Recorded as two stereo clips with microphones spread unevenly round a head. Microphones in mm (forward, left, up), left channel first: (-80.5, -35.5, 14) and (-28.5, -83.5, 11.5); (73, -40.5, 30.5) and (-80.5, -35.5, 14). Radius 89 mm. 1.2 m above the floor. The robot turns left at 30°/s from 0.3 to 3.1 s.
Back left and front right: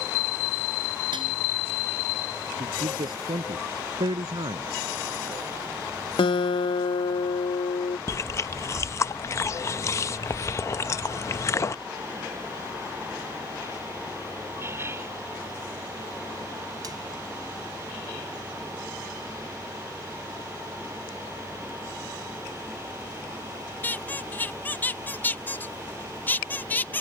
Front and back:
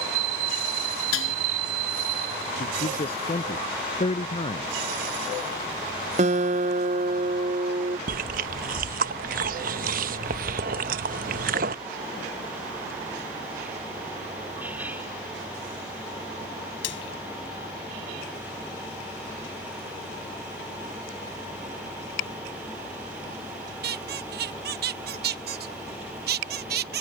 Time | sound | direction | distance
1.1 | dishes clattering | 20° left | ?
2.6 | a man speaking | 40° right | ?
6.2 | a guitar | 120° left | ?
8.1 | chewing | 155° left | ?
16.8 | frying | 25° left | ?
23.8 | a squeak | 155° right | ?